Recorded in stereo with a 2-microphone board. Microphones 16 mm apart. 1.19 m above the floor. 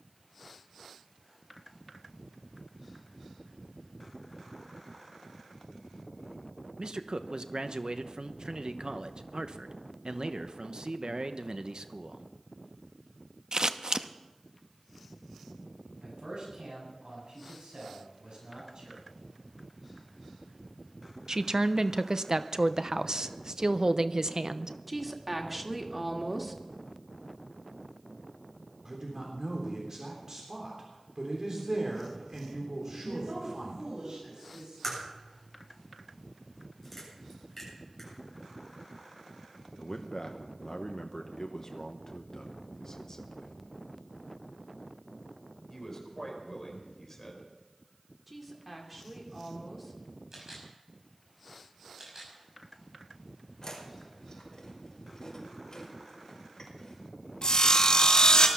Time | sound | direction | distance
6.8 | a man speaking | 75° right (ahead or behind) | 0.9 m
13.5 | scissors | 50° right (ahead or behind) | 0.6 m
16.0 | a man speaking | 90° right | 7.5 m
21.3 | a woman speaking | 50° right (ahead or behind) | 0.8 m
24.9 | a woman speaking | 10° right (ahead or behind) | 1.9 m
28.9 | a woman speaking | 40° right (ahead or behind) | 3.5 m
33.0 | a woman speaking | 65° right (ahead or behind) | 8 m
34.8 | a crack | 5° left (ahead or behind) | 7.5 m
39.8 | a man speaking | 35° left (ahead or behind) | 0.9 m
45.7 | a man speaking | 25° left (ahead or behind) | 4.5 m
48.3 | a woman speaking | 10° right (ahead or behind) | 3.5 m
50.3 | a camera shutter | 35° right (ahead or behind) | 6.5 m
53.6 | chewing | 40° left (ahead or behind) | 5.5 m
57.4 | sawing | 70° left (ahead or behind) | 2.5 m